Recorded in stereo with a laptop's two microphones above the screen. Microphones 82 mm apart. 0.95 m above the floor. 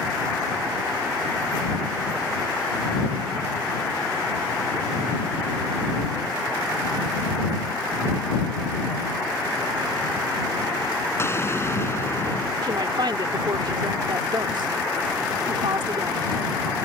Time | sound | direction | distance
11.2 | an explosion | 30° left (ahead or behind) | ?
12.6 | a woman speaking | 65° right (ahead or behind) | ?